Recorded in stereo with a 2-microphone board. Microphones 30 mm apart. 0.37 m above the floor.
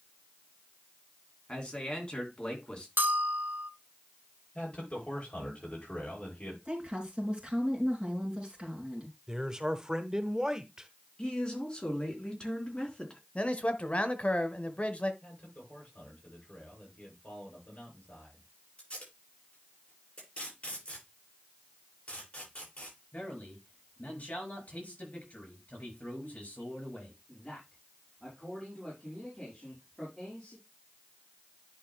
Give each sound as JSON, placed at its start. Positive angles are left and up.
{"t": 1.5, "sound": "a man speaking", "side_deg": 25, "distance_m": 3.0}
{"t": 3.0, "sound": "a bell", "side_deg": -75, "distance_m": 0.7}
{"t": 4.5, "sound": "a man speaking", "side_deg": 40, "distance_m": 9.0}
{"t": 6.7, "sound": "a woman speaking", "side_deg": -30, "distance_m": 4.0}
{"t": 9.3, "sound": "a man speaking", "side_deg": -20, "distance_m": 1.0}
{"t": 11.2, "sound": "a woman speaking", "side_deg": 25, "distance_m": 4.0}
{"t": 13.3, "sound": "a man speaking", "side_deg": 40, "distance_m": 1.0}
{"t": 15.2, "sound": "a man speaking", "side_deg": 40, "distance_m": 7.0}
{"t": 18.8, "sound": "tape being pulled", "side_deg": 40, "distance_m": 7.0}
{"t": 23.1, "sound": "a man speaking", "side_deg": 50, "distance_m": 5.5}
{"t": 27.3, "sound": "a man speaking", "side_deg": 25, "distance_m": 6.0}